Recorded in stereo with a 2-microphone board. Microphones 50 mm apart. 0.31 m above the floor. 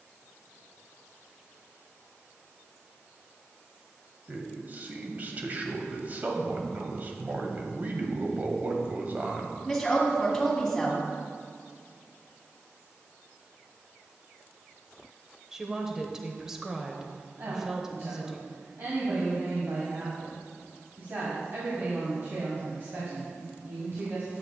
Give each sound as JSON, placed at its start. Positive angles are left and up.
{"t": 4.3, "sound": "a man speaking", "side_deg": -35, "distance_m": 1.3}
{"t": 9.7, "sound": "a woman speaking", "side_deg": 10, "distance_m": 2.5}
{"t": 15.5, "sound": "a woman speaking", "side_deg": -10, "distance_m": 0.9}
{"t": 17.4, "sound": "a woman speaking", "side_deg": -55, "distance_m": 2.0}